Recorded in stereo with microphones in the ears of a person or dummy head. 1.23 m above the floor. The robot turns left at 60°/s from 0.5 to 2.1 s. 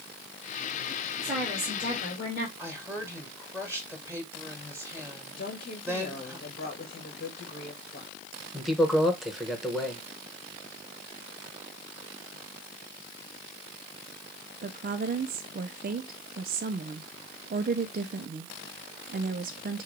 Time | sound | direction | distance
1.2 | a woman speaking | 170° right | 2 m
2.6 | a woman speaking | 15° right (ahead or behind) | 1.8 m
5.4 | a woman speaking | 50° left (ahead or behind) | 2 m
8.5 | a man speaking | centre (ahead or behind) | 1.3 m
14.6 | a woman speaking | 45° right (ahead or behind) | 0.5 m